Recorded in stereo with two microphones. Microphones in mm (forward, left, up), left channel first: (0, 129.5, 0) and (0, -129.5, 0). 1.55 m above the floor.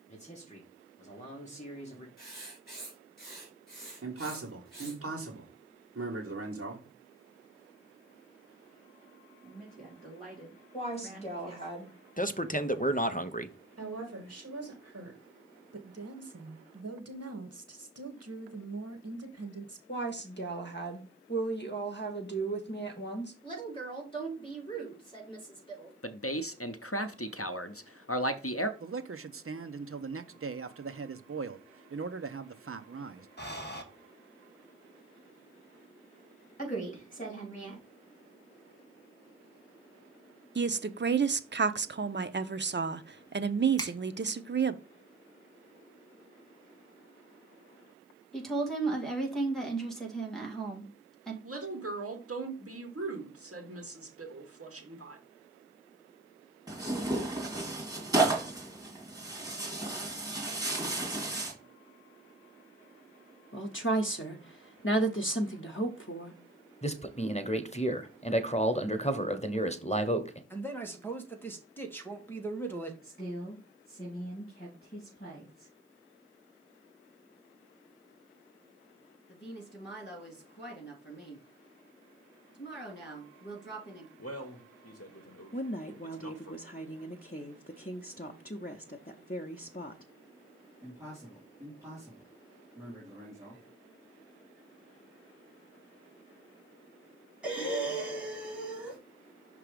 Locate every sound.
0.1 s a man speaking: 25° left (ahead or behind), 1.4 m
2.2 s writing: 40° left (ahead or behind), 3 m
4.0 s a man speaking: 55° right (ahead or behind), 1.9 m
9.4 s a woman speaking: centre (ahead or behind), 2.5 m
10.7 s a woman speaking: 25° left (ahead or behind), 3.5 m
12.2 s a man speaking: 30° left (ahead or behind), 0.6 m
13.8 s a woman speaking: 65° right (ahead or behind), 2 m
15.7 s a woman speaking: 70° right (ahead or behind), 1.2 m
19.9 s a woman speaking: 40° left (ahead or behind), 1.4 m
23.4 s a woman speaking: 20° left (ahead or behind), 3 m
26.0 s a man speaking: 60° left (ahead or behind), 0.5 m
28.8 s a man speaking: 55° right (ahead or behind), 0.6 m
33.4 s breathing: 40° left (ahead or behind), 0.9 m
36.6 s a woman speaking: 30° left (ahead or behind), 3 m
40.5 s a woman speaking: 45° right (ahead or behind), 0.5 m
43.8 s a finger snap: 15° left (ahead or behind), 1.1 m
48.3 s a woman speaking: centre (ahead or behind), 1.8 m
51.4 s a woman speaking: 60° right (ahead or behind), 1.8 m
56.7 s tearing paper: 15° right (ahead or behind), 2.5 m
63.5 s a woman speaking: 50° left (ahead or behind), 0.7 m
66.8 s a man speaking: 25° left (ahead or behind), 0.8 m
70.5 s a man speaking: 10° left (ahead or behind), 1.4 m
73.0 s a woman speaking: 35° left (ahead or behind), 2.5 m
79.3 s a woman speaking: 45° left (ahead or behind), 2.5 m
84.2 s a man speaking: 65° left (ahead or behind), 0.8 m
85.5 s a woman speaking: 35° left (ahead or behind), 0.5 m
90.8 s a man speaking: 10° right (ahead or behind), 2.5 m
97.4 s breathing: 5° right (ahead or behind), 2.5 m